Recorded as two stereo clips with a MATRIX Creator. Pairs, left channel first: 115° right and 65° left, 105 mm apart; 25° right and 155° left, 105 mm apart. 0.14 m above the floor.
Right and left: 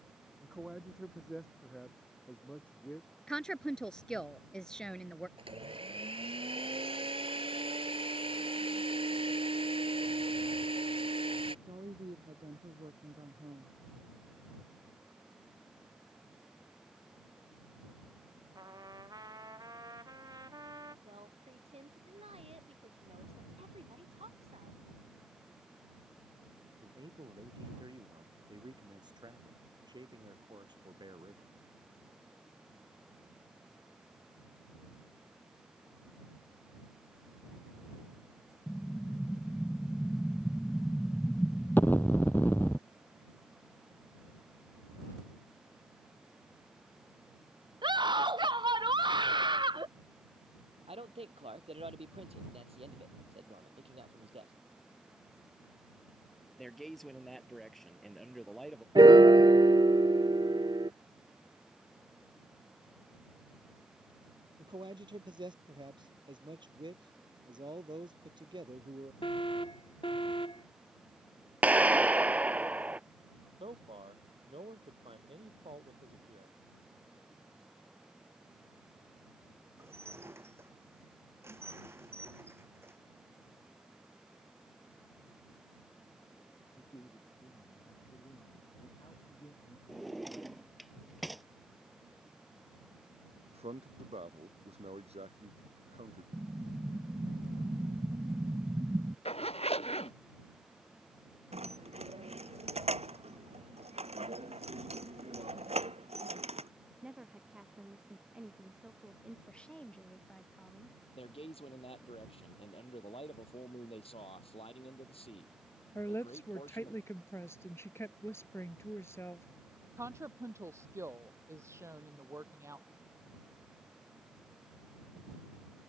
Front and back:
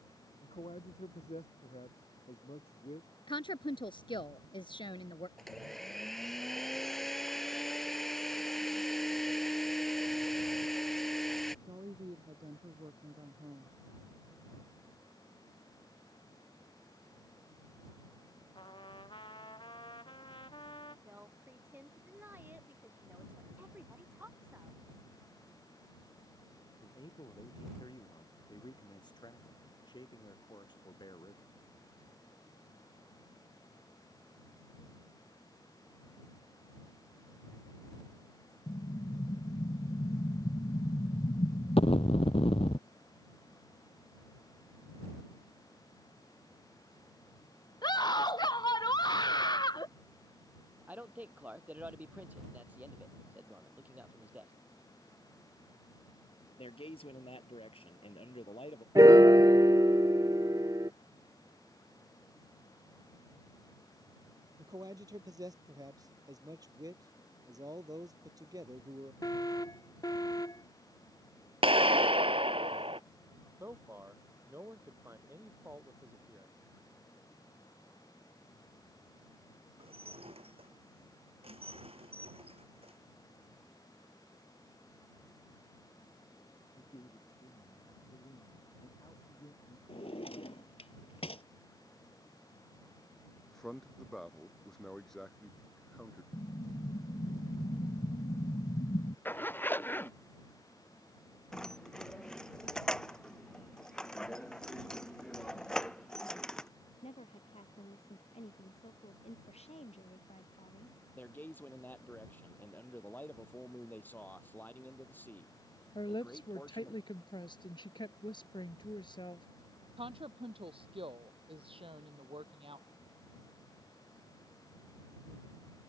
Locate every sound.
0.4 s a man speaking: 15° right; by 3.1 s 40° right
3.3 s a woman speaking: 30° right
5.4 s a blender: 65° left
11.7 s a woman speaking: 110° left
18.6 s a trumpet: 15° left
21.1 s a woman speaking: 85° left
26.8 s a man speaking: 25° left
38.7 s an explosion: 40° right
47.8 s a scream: 25° left
50.9 s a man speaking: 85° left
56.6 s a man speaking: 25° right
59.0 s a piano: 110° left
64.6 s a man speaking: 110° left
69.2 s an alarm: 75° right
71.6 s a clap: 145° left
73.6 s a man speaking: 90° left
79.8 s dishes clattering: 135° left
86.8 s a man speaking: 65° right
89.9 s a drawer: 20° right
93.5 s a man speaking: 65° left
96.3 s an explosion: 5° right
99.2 s a zipper: 95° right
101.5 s keys jangling: 60° left
107.0 s a woman speaking: 15° right
109.5 s a woman speaking: 30° right
111.2 s a man speaking: 95° right
116.0 s a woman speaking: 50° right
120.0 s a woman speaking: 130° left